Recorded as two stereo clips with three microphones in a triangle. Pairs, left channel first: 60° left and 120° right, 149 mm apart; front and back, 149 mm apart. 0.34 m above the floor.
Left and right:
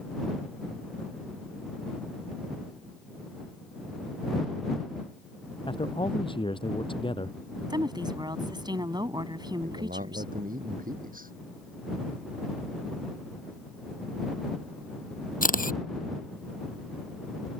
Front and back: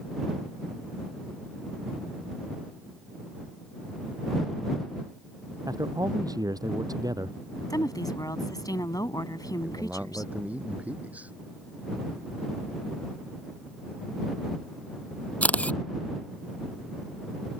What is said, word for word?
After all these years they worked together. Some of these worlds sustain a low order of human creatures. Not let them eat in peace.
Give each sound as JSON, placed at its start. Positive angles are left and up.
{"t": 5.7, "sound": "a man speaking", "azimuth_deg": 115}
{"t": 7.7, "sound": "a woman speaking", "azimuth_deg": -60}
{"t": 9.6, "sound": "a man speaking", "azimuth_deg": -100}
{"t": 15.4, "sound": "a camera shutter", "azimuth_deg": 80}